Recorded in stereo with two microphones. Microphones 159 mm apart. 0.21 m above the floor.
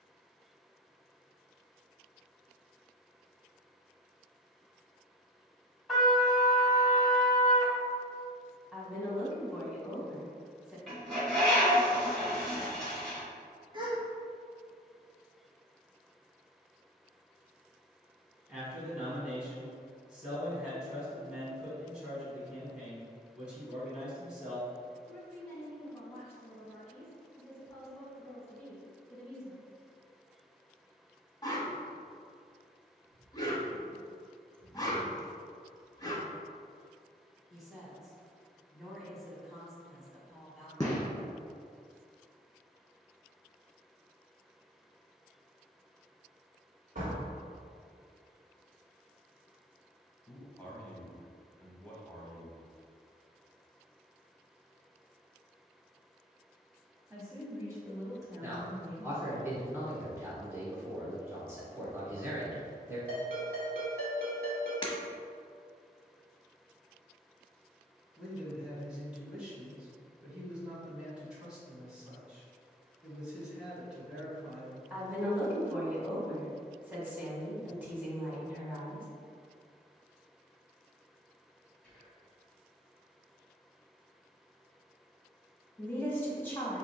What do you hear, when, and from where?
5.9 s a trumpet: centre (ahead or behind), 1.1 m
8.7 s a woman speaking: 5° right (ahead or behind), 1.6 m
10.9 s a bird: 5° left (ahead or behind), 1.7 m
13.7 s a gasp: 30° right (ahead or behind), 1.1 m
18.5 s a man speaking: 5° right (ahead or behind), 1.6 m
25.1 s a woman speaking: 15° left (ahead or behind), 1.7 m
31.4 s a whoosh: 25° left (ahead or behind), 0.6 m
37.5 s a woman speaking: centre (ahead or behind), 1.4 m
40.8 s a gunshot: 20° left (ahead or behind), 1.9 m
47.0 s a door slam: 60° right (ahead or behind), 1.9 m
50.3 s a man speaking: 10° left (ahead or behind), 1.1 m
57.1 s a woman speaking: 20° right (ahead or behind), 1.0 m
58.4 s a man speaking: 15° right (ahead or behind), 2.0 m
63.1 s a ringtone: 75° right (ahead or behind), 1.5 m
64.8 s breaking glass: 30° left (ahead or behind), 0.8 m
68.2 s a man speaking: 5° right (ahead or behind), 1.8 m
74.9 s a woman speaking: 10° right (ahead or behind), 1.4 m
81.8 s whispering: 5° left (ahead or behind), 1.5 m
85.8 s a woman speaking: 15° left (ahead or behind), 1.0 m